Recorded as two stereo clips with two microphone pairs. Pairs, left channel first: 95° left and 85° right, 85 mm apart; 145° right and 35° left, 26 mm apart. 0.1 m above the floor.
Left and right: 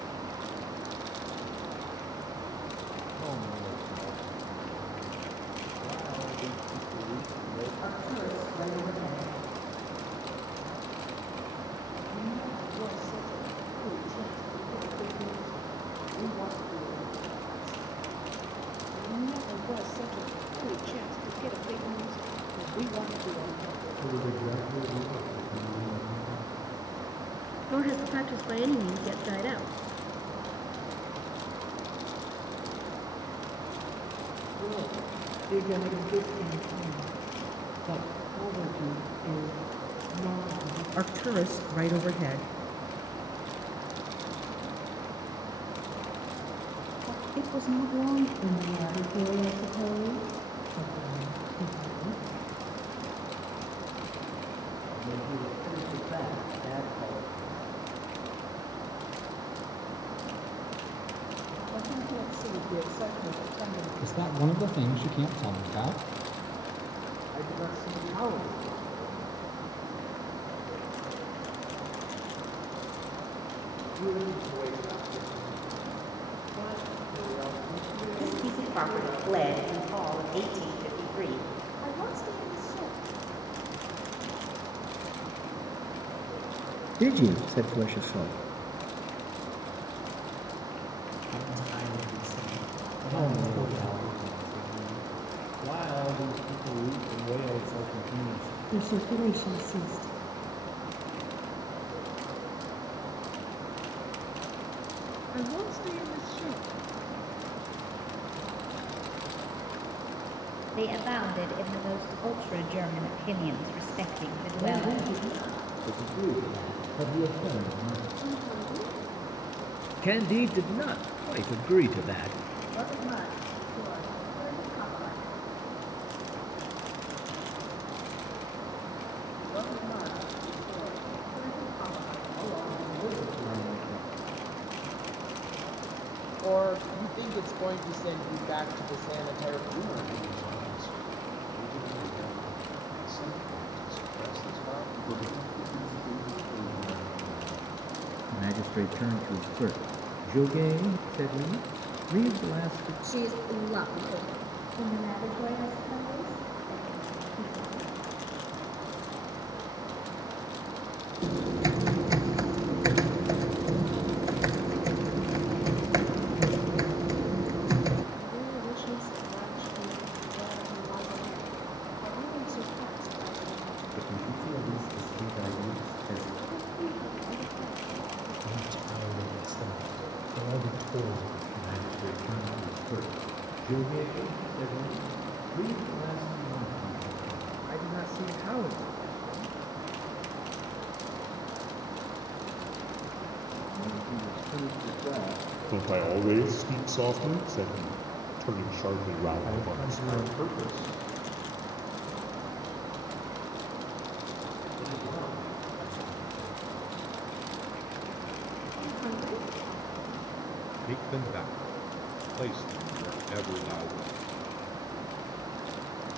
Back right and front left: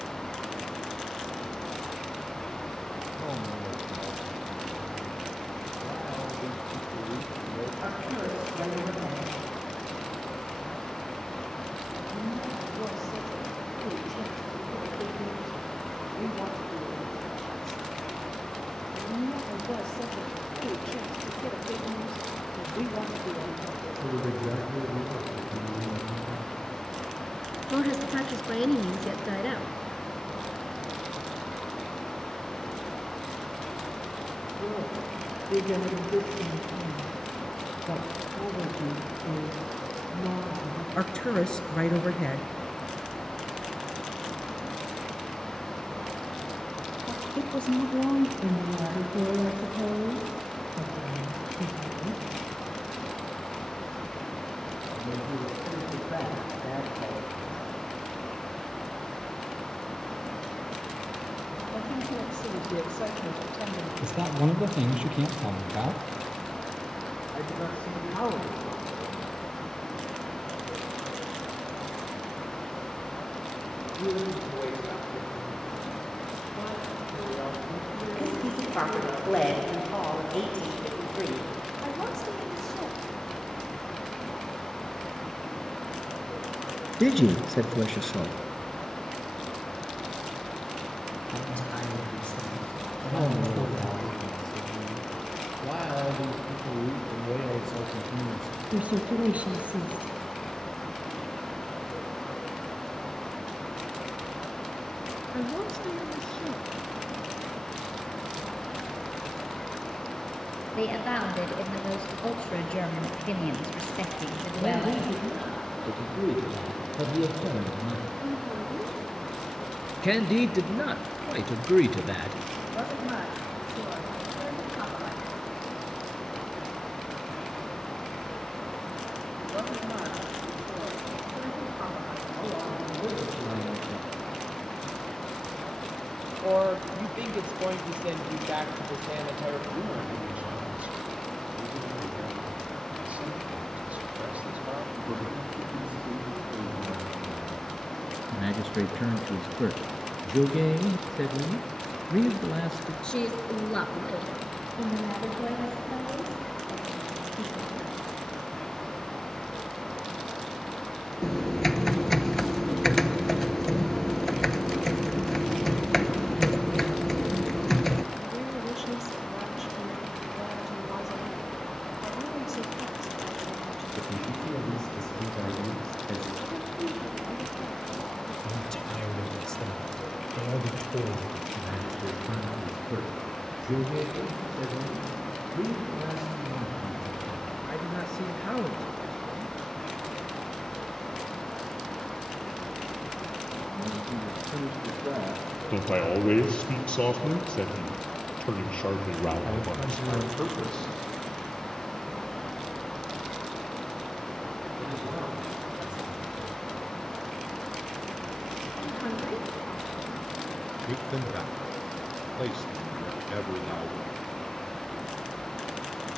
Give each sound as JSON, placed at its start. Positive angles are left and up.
{"t": 3.2, "sound": "a man speaking", "azimuth_deg": 180, "distance_m": 2.5}
{"t": 7.8, "sound": "a woman speaking", "azimuth_deg": 65, "distance_m": 7.5}
{"t": 12.0, "sound": "a woman speaking", "azimuth_deg": 140, "distance_m": 5.5}
{"t": 18.9, "sound": "a woman speaking", "azimuth_deg": 180, "distance_m": 3.0}
{"t": 23.9, "sound": "a man speaking", "azimuth_deg": 115, "distance_m": 5.5}
{"t": 27.7, "sound": "a woman speaking", "azimuth_deg": -105, "distance_m": 1.1}
{"t": 34.6, "sound": "a woman speaking", "azimuth_deg": -165, "distance_m": 3.0}
{"t": 41.0, "sound": "a woman speaking", "azimuth_deg": -125, "distance_m": 1.7}
{"t": 47.1, "sound": "a woman speaking", "azimuth_deg": -155, "distance_m": 2.5}
{"t": 48.4, "sound": "a woman speaking", "azimuth_deg": 75, "distance_m": 4.0}
{"t": 54.9, "sound": "a man speaking", "azimuth_deg": -165, "distance_m": 8.0}
{"t": 61.7, "sound": "a woman speaking", "azimuth_deg": -145, "distance_m": 3.5}
{"t": 64.0, "sound": "a man speaking", "azimuth_deg": 85, "distance_m": 2.5}
{"t": 67.3, "sound": "a man speaking", "azimuth_deg": -135, "distance_m": 6.5}
{"t": 73.6, "sound": "a woman speaking", "azimuth_deg": -145, "distance_m": 7.0}
{"t": 78.2, "sound": "a woman speaking", "azimuth_deg": -175, "distance_m": 7.0}
{"t": 81.8, "sound": "a woman speaking", "azimuth_deg": 145, "distance_m": 4.5}
{"t": 87.0, "sound": "a man speaking", "azimuth_deg": -75, "distance_m": 1.3}
{"t": 91.3, "sound": "a man speaking", "azimuth_deg": -145, "distance_m": 5.0}
{"t": 93.1, "sound": "a man speaking", "azimuth_deg": 150, "distance_m": 2.5}
{"t": 98.7, "sound": "a woman speaking", "azimuth_deg": 35, "distance_m": 3.5}
{"t": 105.3, "sound": "a woman speaking", "azimuth_deg": -170, "distance_m": 1.2}
{"t": 110.8, "sound": "a woman speaking", "azimuth_deg": -150, "distance_m": 2.0}
{"t": 114.6, "sound": "a man speaking", "azimuth_deg": 145, "distance_m": 3.5}
{"t": 118.2, "sound": "a woman speaking", "azimuth_deg": 95, "distance_m": 3.5}
{"t": 120.0, "sound": "a man speaking", "azimuth_deg": 145, "distance_m": 1.4}
{"t": 122.6, "sound": "a woman speaking", "azimuth_deg": 125, "distance_m": 5.5}
{"t": 129.4, "sound": "a woman speaking", "azimuth_deg": 65, "distance_m": 5.5}
{"t": 132.3, "sound": "a man speaking", "azimuth_deg": 160, "distance_m": 5.5}
{"t": 136.4, "sound": "a woman speaking", "azimuth_deg": 65, "distance_m": 2.5}
{"t": 139.7, "sound": "a man speaking", "azimuth_deg": 60, "distance_m": 3.5}
{"t": 145.0, "sound": "a man speaking", "azimuth_deg": 70, "distance_m": 6.0}
{"t": 148.3, "sound": "a man speaking", "azimuth_deg": -70, "distance_m": 1.3}
{"t": 153.0, "sound": "a woman speaking", "azimuth_deg": -110, "distance_m": 1.5}
{"t": 154.8, "sound": "a woman speaking", "azimuth_deg": 175, "distance_m": 6.5}
{"t": 161.2, "sound": "typing on a keyboard", "azimuth_deg": -70, "distance_m": 0.8}
{"t": 168.2, "sound": "a woman speaking", "azimuth_deg": 120, "distance_m": 3.0}
{"t": 174.0, "sound": "a man speaking", "azimuth_deg": 155, "distance_m": 5.5}
{"t": 176.4, "sound": "a woman speaking", "azimuth_deg": 160, "distance_m": 4.0}
{"t": 178.4, "sound": "a man speaking", "azimuth_deg": -90, "distance_m": 2.5}
{"t": 181.6, "sound": "a man speaking", "azimuth_deg": 115, "distance_m": 5.0}
{"t": 187.6, "sound": "a man speaking", "azimuth_deg": -105, "distance_m": 2.0}
{"t": 193.7, "sound": "a man speaking", "azimuth_deg": 65, "distance_m": 2.5}
{"t": 195.7, "sound": "a man speaking", "azimuth_deg": -135, "distance_m": 2.5}
{"t": 199.4, "sound": "a man speaking", "azimuth_deg": 160, "distance_m": 6.0}
{"t": 204.8, "sound": "a man speaking", "azimuth_deg": 90, "distance_m": 7.5}
{"t": 208.8, "sound": "a woman speaking", "azimuth_deg": -140, "distance_m": 7.0}
{"t": 210.9, "sound": "a man speaking", "azimuth_deg": 165, "distance_m": 1.6}